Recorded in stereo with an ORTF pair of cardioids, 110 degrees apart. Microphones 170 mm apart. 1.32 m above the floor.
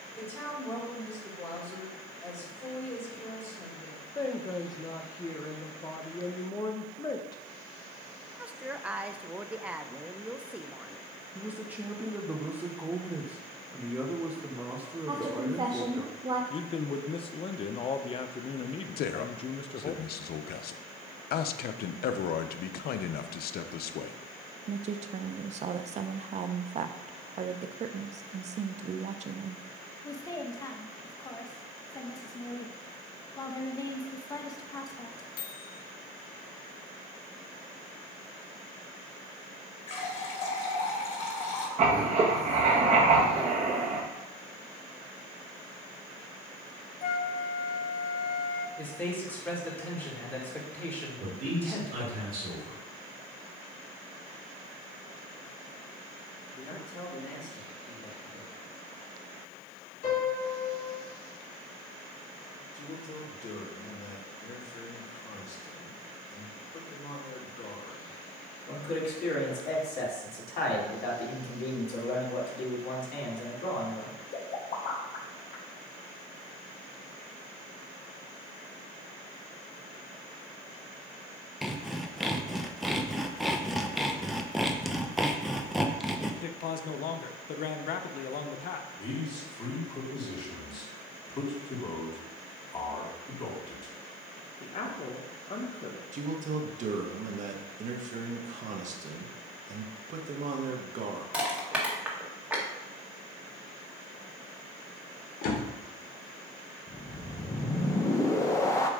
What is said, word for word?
The town welcomed Mister Blauser as fully as Carol Snow did. Bengo's not here in the body any more than Flint. Cast your eyes toward the Admiral and you'll see one. He was the champion of the Wilson Goldness, and the other was the master of After the confession, what? He'd been with Miss Linden all the afternoon and evening. Sarah, said Missus Oldcastle, ask Captain Everard to be kind enough to step this way. Mister turned and saw that someone had, in fact, parted the curtains and seemed to be watching them. We stay in town, of course, said Missus Moody, while there remains the slightest prospect. His face expressed attention and expectation. But these I pass over. Do not tell the master to do that. Do it till Durden and that interfering constant, and put them on their guard. One could experience excess and satiety without the inconvenience of learning what to do with one's hands in a drawing room. No longer, but ran rapidly along the path. These three propositions, put to vote, are adopted. The apple unclipped. You will tell Durham and that interfering Coniston and put them on their guard.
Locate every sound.
0.2 s a woman speaking: 15° left, 2.5 m
4.2 s a woman speaking: 20° left, 1.0 m
8.3 s a woman speaking: 10° right, 0.6 m
11.3 s a man speaking: 10° right, 1.0 m
15.1 s a woman speaking: 25° right, 0.8 m
16.5 s a man speaking: 35° left, 0.7 m
19.0 s a man speaking: 65° left, 0.6 m
24.7 s a woman speaking: 45° right, 0.6 m
30.0 s a woman speaking: 20° left, 1.2 m
35.4 s a microwave: 60° left, 0.8 m
39.9 s a running tap: 40° left, 3.5 m
41.8 s writing: 45° right, 1.7 m
47.0 s a flute: 55° left, 0.6 m
48.8 s a man speaking: 10° left, 2.5 m
51.2 s a man speaking: 70° right, 2.5 m
56.6 s a man speaking: 40° left, 2.5 m
60.0 s a piano: 65° left, 3.5 m
62.7 s a man speaking: 45° left, 2.5 m
68.7 s a man speaking: 65° left, 3 m
74.3 s a pop: 50° left, 3 m
81.6 s sawing: straight ahead, 0.8 m
86.4 s a man speaking: 60° left, 0.8 m
89.0 s a man speaking: 25° left, 3.5 m
94.6 s a woman speaking: 40° left, 1.6 m
96.1 s a man speaking: 45° right, 1.2 m
101.3 s crushing: 10° right, 1.7 m
105.4 s a door slam: 55° left, 1.4 m
106.9 s a whoosh: 20° left, 0.9 m